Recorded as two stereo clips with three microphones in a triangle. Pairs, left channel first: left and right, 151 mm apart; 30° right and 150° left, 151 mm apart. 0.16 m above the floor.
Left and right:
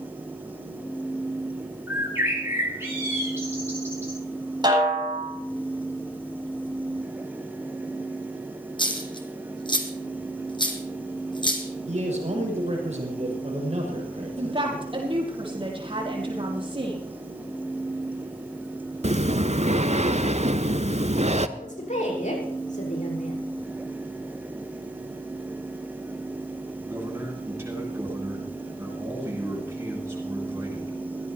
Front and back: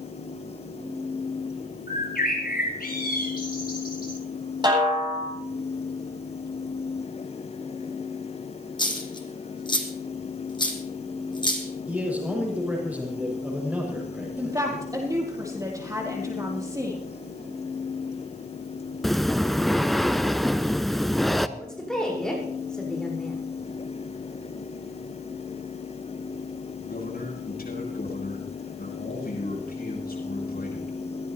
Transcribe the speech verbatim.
He is only the representative of another. In fact, a new personage had entered on the scene. What's to pay, Dick? Said the young man. Governor, Lieutenant Governor, and all the Europeans were invited.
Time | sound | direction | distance
1.9 | a bird | 15° right | 7.5 m
4.6 | a snare drum | 150° right | 8 m
8.8 | a dropped coin | 30° left | 2 m
11.9 | a man speaking | 130° right | 6.5 m
14.4 | a woman speaking | 140° right | 5 m
19.0 | breathing | 120° right | 0.6 m
21.6 | a woman speaking | 55° left | 7.5 m
26.9 | a man speaking | 15° right | 8 m